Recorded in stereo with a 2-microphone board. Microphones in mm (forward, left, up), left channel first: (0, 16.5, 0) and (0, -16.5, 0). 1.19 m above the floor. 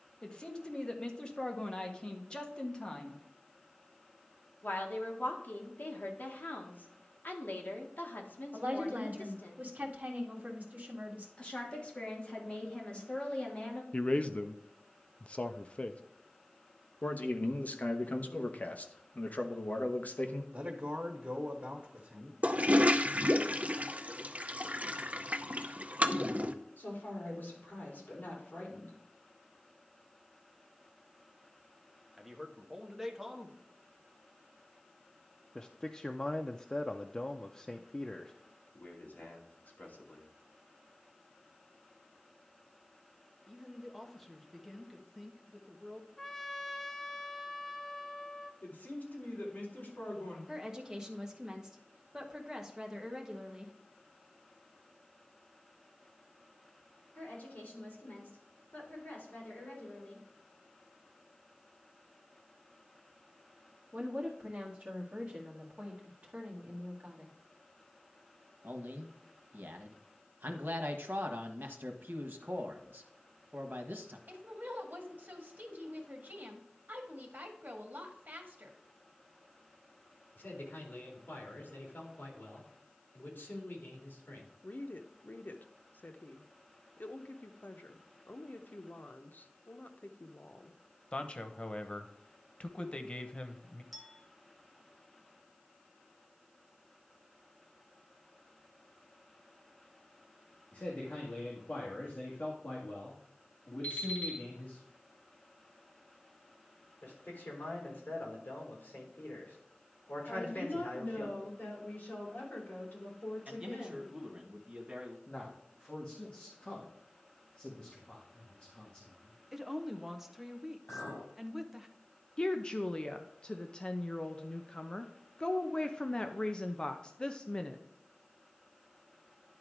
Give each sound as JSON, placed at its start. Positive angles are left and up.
{"t": 0.2, "sound": "a man speaking", "side_deg": 25, "distance_m": 1.5}
{"t": 4.6, "sound": "a woman speaking", "side_deg": 65, "distance_m": 1.7}
{"t": 8.5, "sound": "a woman speaking", "side_deg": -45, "distance_m": 1.8}
{"t": 11.4, "sound": "a woman speaking", "side_deg": 35, "distance_m": 2.5}
{"t": 13.9, "sound": "a man speaking", "side_deg": 35, "distance_m": 0.7}
{"t": 17.0, "sound": "a man speaking", "side_deg": 50, "distance_m": 1.0}
{"t": 20.5, "sound": "a man speaking", "side_deg": -45, "distance_m": 1.2}
{"t": 22.4, "sound": "a toilet flushing", "side_deg": -40, "distance_m": 0.6}
{"t": 26.8, "sound": "a woman speaking", "side_deg": 65, "distance_m": 4.0}
{"t": 32.2, "sound": "a man speaking", "side_deg": -5, "distance_m": 1.3}
{"t": 35.5, "sound": "a man speaking", "side_deg": 15, "distance_m": 0.5}
{"t": 38.7, "sound": "a man speaking", "side_deg": 55, "distance_m": 2.5}
{"t": 43.5, "sound": "a man speaking", "side_deg": 5, "distance_m": 1.3}
{"t": 46.2, "sound": "a trumpet", "side_deg": 5, "distance_m": 0.6}
{"t": 48.6, "sound": "a man speaking", "side_deg": 55, "distance_m": 3.5}
{"t": 50.5, "sound": "a woman speaking", "side_deg": -15, "distance_m": 1.5}
{"t": 57.1, "sound": "a woman speaking", "side_deg": 55, "distance_m": 4.5}
{"t": 63.9, "sound": "a woman speaking", "side_deg": -30, "distance_m": 2.0}
{"t": 68.6, "sound": "a man speaking", "side_deg": -75, "distance_m": 1.3}
{"t": 74.3, "sound": "a woman speaking", "side_deg": -60, "distance_m": 1.8}
{"t": 80.3, "sound": "a man speaking", "side_deg": 70, "distance_m": 2.5}
{"t": 84.6, "sound": "a woman speaking", "side_deg": 60, "distance_m": 0.8}
{"t": 91.1, "sound": "a man speaking", "side_deg": 30, "distance_m": 0.9}
{"t": 93.9, "sound": "a clink", "side_deg": 5, "distance_m": 1.5}
{"t": 100.7, "sound": "a man speaking", "side_deg": 60, "distance_m": 2.0}
{"t": 103.8, "sound": "an alarm clock", "side_deg": 45, "distance_m": 4.0}
{"t": 107.0, "sound": "a man speaking", "side_deg": 65, "distance_m": 4.0}
{"t": 110.3, "sound": "a woman speaking", "side_deg": 60, "distance_m": 3.5}
{"t": 113.5, "sound": "a man speaking", "side_deg": -20, "distance_m": 1.7}
{"t": 115.3, "sound": "a man speaking", "side_deg": 35, "distance_m": 1.7}
{"t": 119.5, "sound": "a woman speaking", "side_deg": -5, "distance_m": 0.9}
{"t": 120.9, "sound": "a clink", "side_deg": 70, "distance_m": 5.0}
{"t": 122.4, "sound": "a woman speaking", "side_deg": 25, "distance_m": 0.6}